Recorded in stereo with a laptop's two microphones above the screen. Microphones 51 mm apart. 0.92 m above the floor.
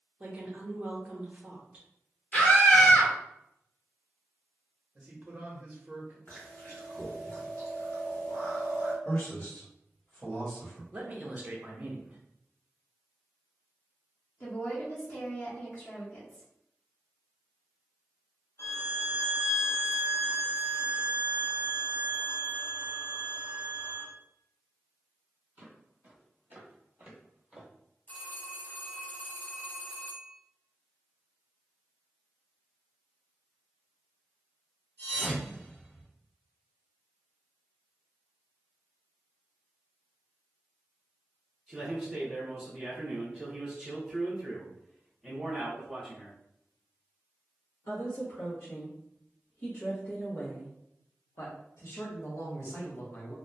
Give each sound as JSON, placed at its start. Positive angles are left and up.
{"t": 0.2, "sound": "a woman speaking", "side_deg": -20, "distance_m": 0.8}
{"t": 2.3, "sound": "a scream", "side_deg": 35, "distance_m": 1.2}
{"t": 5.0, "sound": "a man speaking", "side_deg": -20, "distance_m": 0.8}
{"t": 6.3, "sound": "chewing", "side_deg": 50, "distance_m": 1.3}
{"t": 9.1, "sound": "a man speaking", "side_deg": 30, "distance_m": 1.0}
{"t": 10.9, "sound": "a man speaking", "side_deg": -35, "distance_m": 0.6}
{"t": 14.4, "sound": "a woman speaking", "side_deg": 40, "distance_m": 0.8}
{"t": 18.6, "sound": "a violin", "side_deg": 65, "distance_m": 0.7}
{"t": 25.6, "sound": "footsteps", "side_deg": -30, "distance_m": 1.2}
{"t": 28.1, "sound": "a phone ringing", "side_deg": 45, "distance_m": 1.3}
{"t": 35.0, "sound": "a thud", "side_deg": 35, "distance_m": 1.1}
{"t": 41.7, "sound": "a man speaking", "side_deg": -15, "distance_m": 0.7}
{"t": 47.9, "sound": "a woman speaking", "side_deg": 40, "distance_m": 0.7}
{"t": 51.4, "sound": "a man speaking", "side_deg": 50, "distance_m": 0.8}